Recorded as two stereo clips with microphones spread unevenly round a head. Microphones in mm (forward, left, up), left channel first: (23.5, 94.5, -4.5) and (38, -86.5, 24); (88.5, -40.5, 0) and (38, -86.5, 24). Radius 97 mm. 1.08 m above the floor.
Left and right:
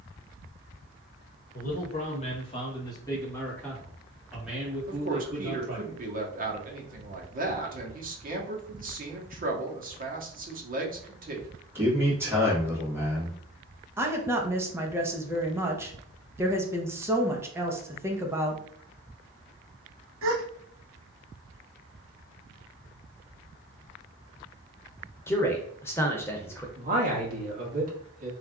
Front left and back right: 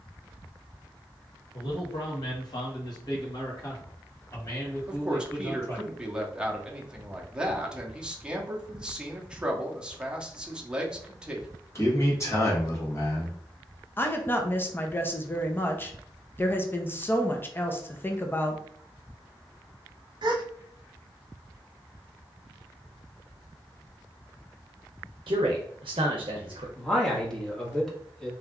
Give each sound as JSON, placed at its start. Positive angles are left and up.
{"t": 1.5, "sound": "a man speaking", "azimuth_deg": 55, "distance_m": 1.4}
{"t": 4.9, "sound": "a man speaking", "azimuth_deg": -45, "distance_m": 1.1}
{"t": 11.8, "sound": "a man speaking", "azimuth_deg": -5, "distance_m": 2.0}
{"t": 14.0, "sound": "a woman speaking", "azimuth_deg": -5, "distance_m": 0.8}
{"t": 20.2, "sound": "a gasp", "azimuth_deg": -110, "distance_m": 0.8}
{"t": 25.3, "sound": "a man speaking", "azimuth_deg": 170, "distance_m": 0.6}
{"t": 26.8, "sound": "a man speaking", "azimuth_deg": -35, "distance_m": 1.7}